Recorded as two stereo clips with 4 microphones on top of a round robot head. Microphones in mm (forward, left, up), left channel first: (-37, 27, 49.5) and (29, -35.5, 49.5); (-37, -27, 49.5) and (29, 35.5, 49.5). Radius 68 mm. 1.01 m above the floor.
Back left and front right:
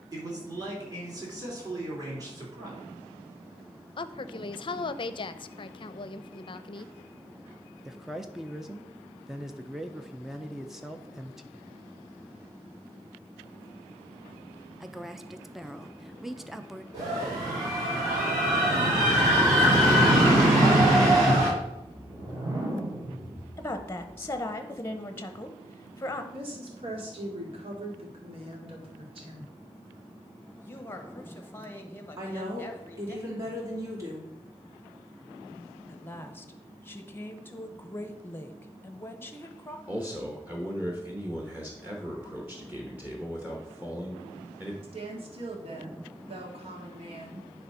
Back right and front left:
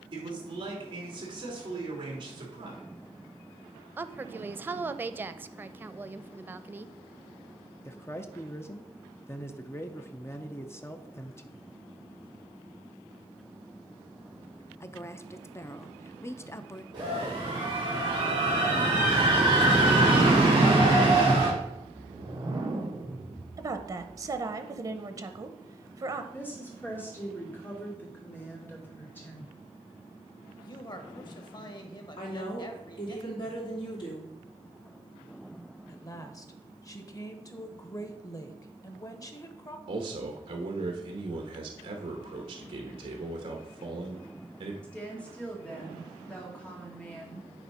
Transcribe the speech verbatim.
It was like a successfully arranged surprise. Up, Hercules! Hollow up Ajax! Cried Count William from the balcony. If Christ be risen, then is the grave of humanity itself empty. I grasped its barrel, reached upward. About that, said I with an inward chuckle, for I... Missus Presty recovered the command of her temple. You are crucifying him again. I know, every day. Even better than you do. At last, she came to a great lake, and when she had crossed... Also, I wonder if anyone has ever approached a gaming table without falling. And it... Stand still then, thou common man.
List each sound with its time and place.
0.1 s a man speaking: 5° left, 3 m
4.0 s a woman speaking: 110° left, 0.5 m
7.8 s a man speaking: 125° right, 0.6 m
14.8 s a woman speaking: 130° right, 0.6 m
16.9 s a scream: straight ahead, 3 m
21.9 s a whoosh: 10° left, 1.6 m
23.6 s a woman speaking: 80° left, 0.7 m
26.3 s a woman speaking: 65° right, 2.5 m
30.6 s a man speaking: 160° right, 1.3 m
32.2 s a woman speaking: 95° right, 2.5 m
35.9 s a woman speaking: 170° right, 1.0 m
39.9 s a man speaking: 30° left, 1.0 m
44.8 s a woman speaking: 60° right, 1.9 m